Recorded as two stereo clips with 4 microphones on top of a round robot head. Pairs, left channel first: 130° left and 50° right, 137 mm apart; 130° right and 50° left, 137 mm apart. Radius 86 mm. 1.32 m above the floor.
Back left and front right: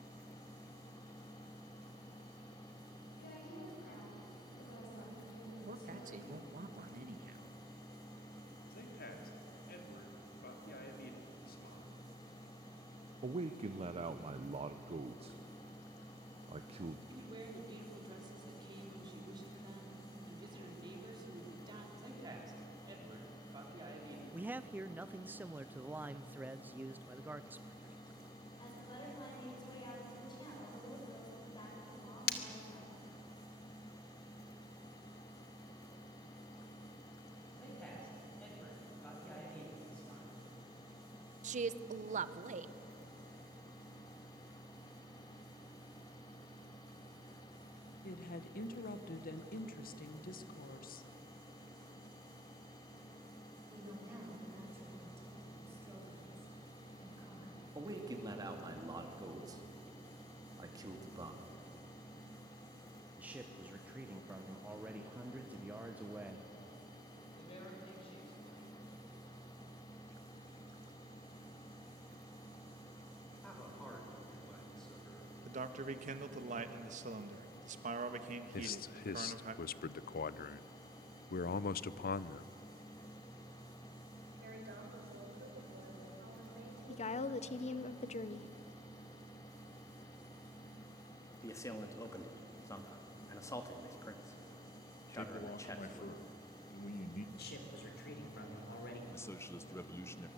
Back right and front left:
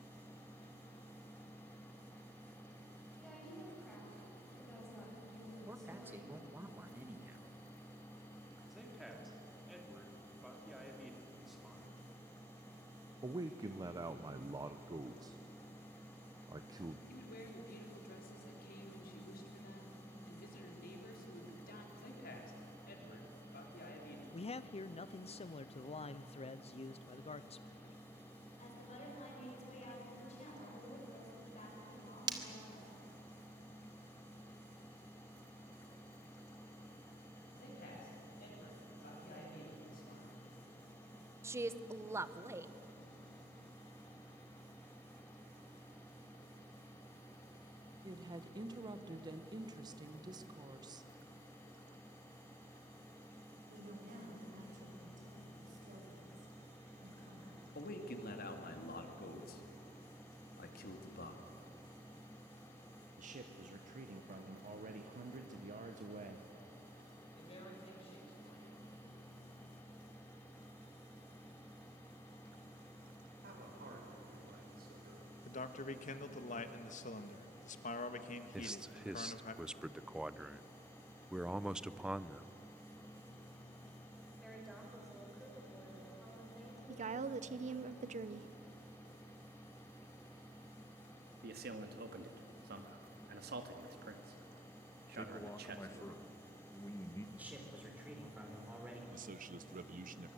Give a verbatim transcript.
What's that? It won't want one anyway. Sometimes Edward got the idea of the song. Awake and let out my lot of goats. I killed you. You wear the beautiful dresses that came when she wished to come and visit her neighbors who were down. Sometimes Edward got the idea. We have here nothing similar to the line threads used by the gardensman. As the butterfly made its way out of the channel, the wood was back to the long line. She's lovely. It had interrupted an interesting discourse. Awake and let out my lot of goats. I killed the buck. The ship was retreating from him already hundreds of yards away. The very thing she explained. Have a heart. The doctor rekindled the light in the cylinder. The spiral became heated. Hist, hist, whispered the quadrant. We're almost upon them. Beguile the tedium of the journey. The assailant opened, thump, and assaulted his prince. Shot her in the chest. The ship was retreating from already. The socialist revolutionary.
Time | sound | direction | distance
3.2 | a woman speaking | 145° left | 9 m
5.7 | a man speaking | 25° right | 1.6 m
8.7 | a man speaking | 140° left | 3 m
13.2 | a man speaking | 10° right | 0.8 m
17.1 | a woman speaking | 115° right | 4 m
21.9 | a man speaking | 115° right | 4.5 m
24.3 | a man speaking | 125° right | 0.6 m
28.6 | a woman speaking | 170° right | 5.5 m
32.3 | breaking glass | 115° left | 1.4 m
37.5 | a man speaking | 150° right | 10 m
41.4 | a woman speaking | 20° right | 1.0 m
48.0 | a woman speaking | 115° left | 1.2 m
53.7 | a woman speaking | 20° left | 7 m
57.8 | a man speaking | 120° right | 2.5 m
63.2 | a man speaking | 25° left | 1.3 m
67.3 | a woman speaking | straight behind | 7 m
73.4 | a man speaking | 40° left | 6 m
75.5 | a man speaking | 90° right | 1.4 m
78.5 | a man speaking | 135° left | 0.6 m
84.4 | a woman speaking | 40° right | 4.5 m
86.9 | a woman speaking | 90° left | 0.8 m
91.4 | a man speaking | 60° left | 1.8 m
95.1 | a man speaking | 160° left | 1.3 m
97.3 | a man speaking | 135° left | 4 m
99.1 | a man speaking | 55° left | 1.1 m